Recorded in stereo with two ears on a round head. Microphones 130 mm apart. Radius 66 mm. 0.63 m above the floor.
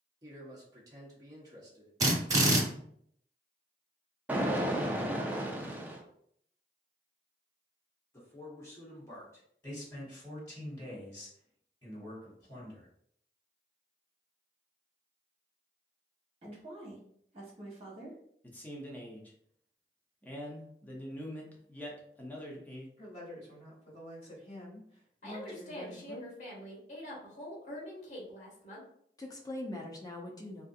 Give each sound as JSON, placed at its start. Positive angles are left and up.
{"t": 0.2, "sound": "a man speaking", "side_deg": -25, "distance_m": 0.9}
{"t": 2.0, "sound": "a drill", "side_deg": -20, "distance_m": 0.7}
{"t": 4.3, "sound": "an explosion", "side_deg": -10, "distance_m": 0.6}
{"t": 8.1, "sound": "a man speaking", "side_deg": 20, "distance_m": 1.1}
{"t": 9.6, "sound": "a man speaking", "side_deg": 20, "distance_m": 1.8}
{"t": 16.4, "sound": "a woman speaking", "side_deg": -40, "distance_m": 1.4}
{"t": 18.4, "sound": "a man speaking", "side_deg": 10, "distance_m": 0.7}
{"t": 23.0, "sound": "a woman speaking", "side_deg": 45, "distance_m": 1.5}
{"t": 25.2, "sound": "a woman speaking", "side_deg": 50, "distance_m": 1.1}
{"t": 29.2, "sound": "a woman speaking", "side_deg": 25, "distance_m": 0.6}